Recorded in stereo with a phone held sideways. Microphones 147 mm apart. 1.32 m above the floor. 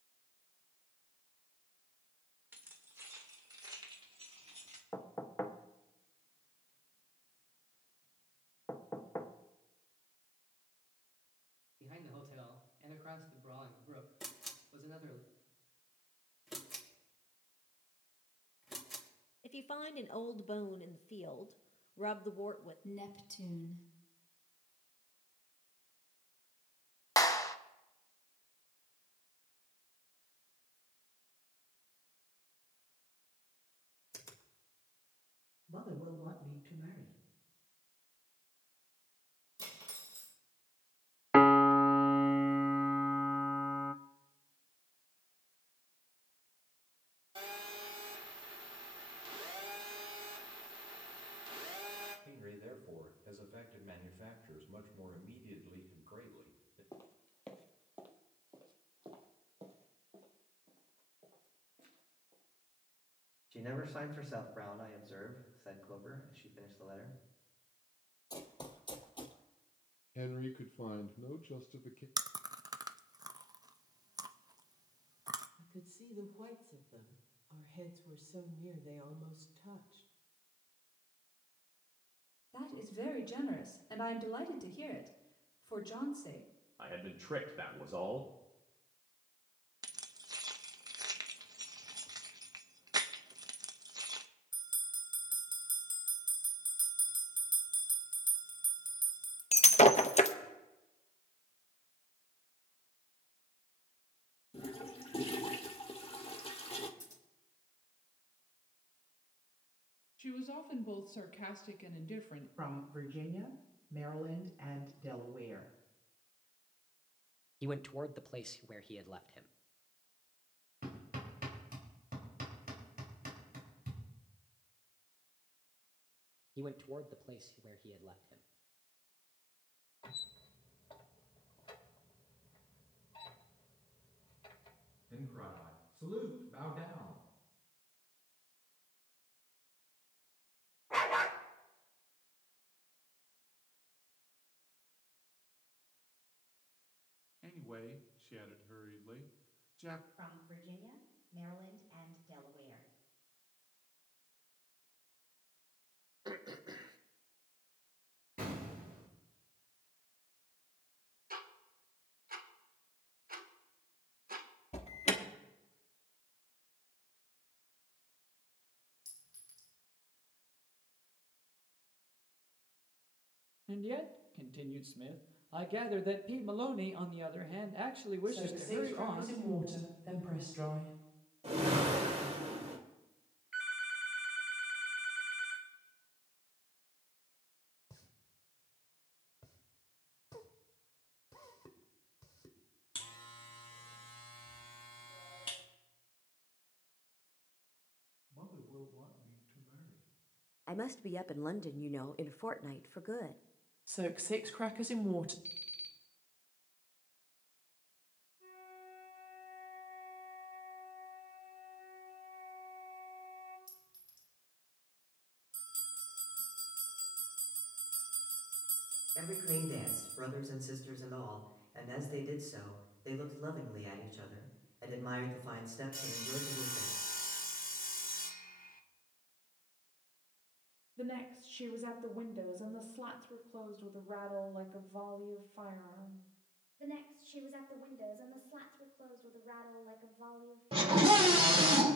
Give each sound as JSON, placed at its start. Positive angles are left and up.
{"t": 2.5, "sound": "keys jangling", "side_deg": -15, "distance_m": 2.5}
{"t": 4.9, "sound": "knocking", "side_deg": 15, "distance_m": 1.1}
{"t": 11.8, "sound": "a man speaking", "side_deg": -55, "distance_m": 3.0}
{"t": 14.2, "sound": "a camera shutter", "side_deg": 0, "distance_m": 3.0}
{"t": 19.4, "sound": "a woman speaking", "side_deg": 50, "distance_m": 0.7}
{"t": 22.8, "sound": "a woman speaking", "side_deg": 55, "distance_m": 2.0}
{"t": 27.2, "sound": "a clap", "side_deg": 25, "distance_m": 0.8}
{"t": 34.1, "sound": "a finger snap", "side_deg": 20, "distance_m": 1.7}
{"t": 35.7, "sound": "a man speaking", "side_deg": -80, "distance_m": 4.5}
{"t": 39.6, "sound": "cutlery clinking", "side_deg": -25, "distance_m": 2.0}
{"t": 41.3, "sound": "a piano", "side_deg": -10, "distance_m": 0.6}
{"t": 47.4, "sound": "a phone buzzing", "side_deg": -35, "distance_m": 2.0}
{"t": 52.2, "sound": "a man speaking", "side_deg": -70, "distance_m": 5.5}
{"t": 56.9, "sound": "footsteps", "side_deg": 25, "distance_m": 1.6}
{"t": 63.5, "sound": "a man speaking", "side_deg": -5, "distance_m": 3.0}
{"t": 68.3, "sound": "running footsteps", "side_deg": 25, "distance_m": 1.7}
{"t": 70.2, "sound": "a man speaking", "side_deg": 60, "distance_m": 0.6}
{"t": 72.2, "sound": "chewing", "side_deg": -25, "distance_m": 0.5}
{"t": 75.6, "sound": "a woman speaking", "side_deg": -50, "distance_m": 5.0}
{"t": 82.5, "sound": "a woman speaking", "side_deg": 30, "distance_m": 3.0}
{"t": 86.8, "sound": "a man speaking", "side_deg": -25, "distance_m": 1.3}
{"t": 89.8, "sound": "keys jangling", "side_deg": -25, "distance_m": 0.6}
{"t": 94.5, "sound": "a bell", "side_deg": -30, "distance_m": 1.2}
{"t": 99.5, "sound": "breaking glass", "side_deg": 50, "distance_m": 0.7}
{"t": 104.5, "sound": "a toilet flushing", "side_deg": 40, "distance_m": 1.3}
{"t": 107.0, "sound": "scissors", "side_deg": -20, "distance_m": 3.5}
{"t": 110.2, "sound": "a woman speaking", "side_deg": 60, "distance_m": 1.6}
{"t": 112.6, "sound": "a woman speaking", "side_deg": -20, "distance_m": 4.0}
{"t": 117.6, "sound": "a man speaking", "side_deg": 5, "distance_m": 0.6}
{"t": 120.8, "sound": "hammering", "side_deg": -80, "distance_m": 4.0}
{"t": 126.6, "sound": "a man speaking", "side_deg": -30, "distance_m": 0.6}
{"t": 130.0, "sound": "a squeak", "side_deg": 35, "distance_m": 1.2}
{"t": 135.1, "sound": "a man speaking", "side_deg": -10, "distance_m": 5.5}
{"t": 140.9, "sound": "a dog barking", "side_deg": 0, "distance_m": 3.0}
{"t": 147.4, "sound": "a man speaking", "side_deg": 0, "distance_m": 1.8}
{"t": 150.2, "sound": "a woman speaking", "side_deg": -40, "distance_m": 5.5}
{"t": 156.2, "sound": "throat clearing", "side_deg": -30, "distance_m": 0.8}
{"t": 158.4, "sound": "an explosion", "side_deg": -75, "distance_m": 4.5}
{"t": 161.3, "sound": "ticking", "side_deg": -75, "distance_m": 1.3}
{"t": 164.7, "sound": "an alarm", "side_deg": 50, "distance_m": 1.3}
{"t": 169.1, "sound": "a clink", "side_deg": -25, "distance_m": 5.0}
{"t": 173.7, "sound": "a man speaking", "side_deg": -35, "distance_m": 1.3}
{"t": 178.2, "sound": "a woman speaking", "side_deg": -15, "distance_m": 4.5}
{"t": 181.4, "sound": "a whoosh", "side_deg": -45, "distance_m": 2.0}
{"t": 183.5, "sound": "a phone ringing", "side_deg": -10, "distance_m": 4.0}
{"t": 187.9, "sound": "a pop", "side_deg": 25, "distance_m": 1.5}
{"t": 192.9, "sound": "a buzzer", "side_deg": 35, "distance_m": 1.6}
{"t": 198.3, "sound": "a man speaking", "side_deg": -75, "distance_m": 7.5}
{"t": 200.7, "sound": "a woman speaking", "side_deg": 20, "distance_m": 0.5}
{"t": 203.9, "sound": "a woman speaking", "side_deg": -10, "distance_m": 1.0}
{"t": 205.4, "sound": "an alarm clock", "side_deg": -15, "distance_m": 1.7}
{"t": 208.4, "sound": "a flute", "side_deg": -80, "distance_m": 7.0}
{"t": 213.7, "sound": "a clink", "side_deg": -35, "distance_m": 3.5}
{"t": 215.5, "sound": "a bell", "side_deg": -65, "distance_m": 6.0}
{"t": 219.2, "sound": "a man speaking", "side_deg": -25, "distance_m": 5.0}
{"t": 225.9, "sound": "sawing", "side_deg": 70, "distance_m": 1.1}
{"t": 231.0, "sound": "a woman speaking", "side_deg": -50, "distance_m": 2.5}
{"t": 236.8, "sound": "a woman speaking", "side_deg": -70, "distance_m": 5.5}
{"t": 240.7, "sound": "a scream", "side_deg": -40, "distance_m": 3.0}